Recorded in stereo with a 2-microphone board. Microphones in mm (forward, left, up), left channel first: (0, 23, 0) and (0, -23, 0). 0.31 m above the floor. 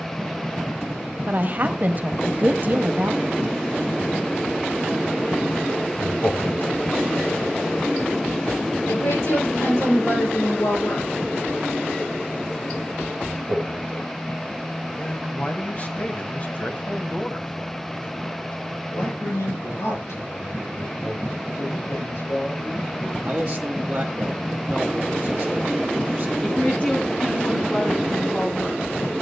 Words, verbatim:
But I have been told a good deal about you. Oh. A great deal depends on the birds and the well work. Oh. Then why do you stay in this dreadful door? Why bring you out? Alison Blackwell. No. A great deal depends on the birds and the well work.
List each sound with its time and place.
1.3 s a woman speaking: 40° right (ahead or behind), 1.2 m
6.0 s a man speaking: 50° left (ahead or behind), 2.5 m
8.9 s a woman speaking: 75° left (ahead or behind), 10 m
13.2 s a man speaking: 55° left (ahead or behind), 4.5 m
15.0 s a man speaking: 35° left (ahead or behind), 2.5 m
18.9 s a man speaking: 80° left, 8.5 m
23.2 s a man speaking: 25° right (ahead or behind), 2 m
26.4 s a woman speaking: 40° left (ahead or behind), 3.5 m